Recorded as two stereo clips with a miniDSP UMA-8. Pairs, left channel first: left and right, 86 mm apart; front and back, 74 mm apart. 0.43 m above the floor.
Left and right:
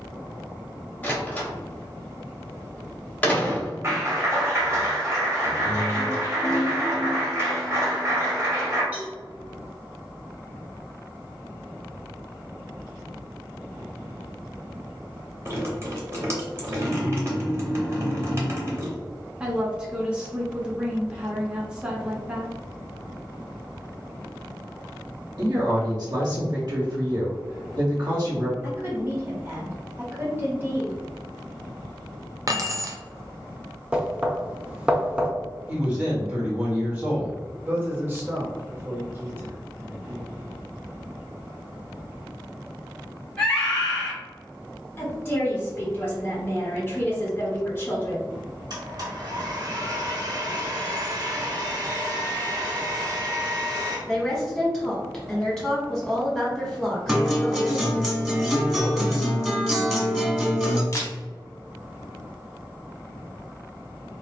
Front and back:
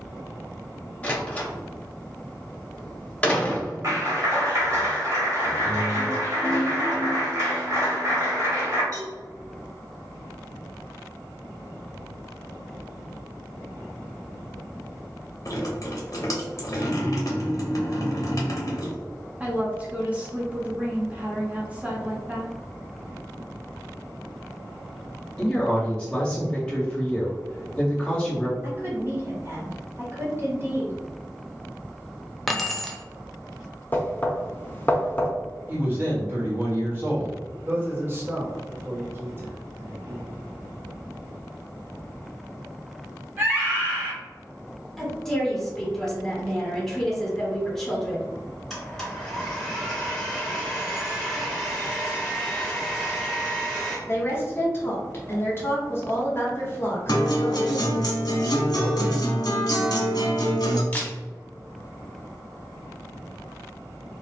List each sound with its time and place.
1.0 s a door slam: 45° left, 0.9 m
3.8 s a clap: 140° right, 1.3 m
8.9 s a cowbell: 160° right, 1.8 m
15.4 s dripping: 35° right, 1.0 m
19.4 s a woman speaking: 145° right, 0.7 m
25.4 s a man speaking: 70° right, 1.8 m
28.6 s a woman speaking: 140° right, 1.4 m
32.5 s keys jangling: 85° right, 0.6 m
33.9 s knocking: 30° right, 0.6 m
35.7 s a man speaking: 150° right, 1.5 m
37.6 s a man speaking: 140° right, 1.1 m
43.4 s a scream: 155° left, 1.5 m
45.0 s a woman speaking: 80° left, 1.2 m
48.7 s a blender: 85° right, 1.7 m
54.1 s a woman speaking: 5° left, 1.3 m
57.1 s a guitar: 5° right, 1.2 m
60.9 s a camera shutter: 60° left, 0.9 m